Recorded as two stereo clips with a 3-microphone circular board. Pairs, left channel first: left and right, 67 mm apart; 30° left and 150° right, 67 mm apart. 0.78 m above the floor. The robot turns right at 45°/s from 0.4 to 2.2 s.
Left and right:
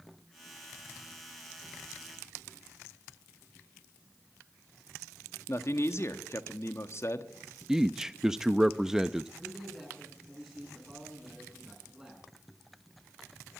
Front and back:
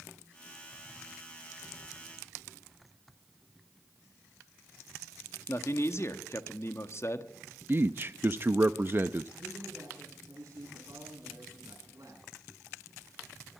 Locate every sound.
5.5 s a man speaking: 60° left, 1.5 m
7.7 s a man speaking: 170° right, 0.5 m
9.4 s a man speaking: 175° right, 9.5 m